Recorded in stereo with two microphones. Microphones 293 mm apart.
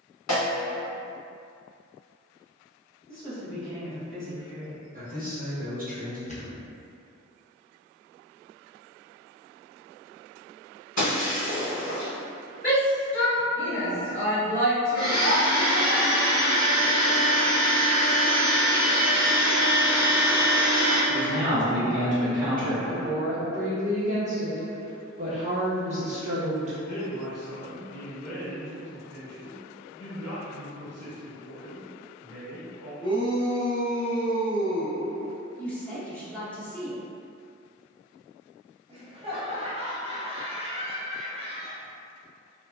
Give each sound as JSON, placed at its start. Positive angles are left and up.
{"t": 0.3, "sound": "a snare drum", "side_deg": 65, "distance_m": 0.7}
{"t": 3.1, "sound": "a woman speaking", "side_deg": 40, "distance_m": 1.6}
{"t": 4.9, "sound": "a man speaking", "side_deg": -30, "distance_m": 0.8}
{"t": 6.3, "sound": "a thud", "side_deg": 25, "distance_m": 0.5}
{"t": 11.0, "sound": "breaking glass", "side_deg": 75, "distance_m": 1.4}
{"t": 12.6, "sound": "a shout", "side_deg": 30, "distance_m": 1.4}
{"t": 15.0, "sound": "a blender", "side_deg": -5, "distance_m": 1.5}
{"t": 21.1, "sound": "a man speaking", "side_deg": 45, "distance_m": 1.7}
{"t": 22.9, "sound": "a woman speaking", "side_deg": -25, "distance_m": 0.8}
{"t": 26.9, "sound": "a man speaking", "side_deg": 55, "distance_m": 1.7}
{"t": 33.0, "sound": "a shout", "side_deg": 15, "distance_m": 1.0}
{"t": 35.6, "sound": "a woman speaking", "side_deg": 5, "distance_m": 0.7}
{"t": 38.9, "sound": "laughter", "side_deg": -20, "distance_m": 0.7}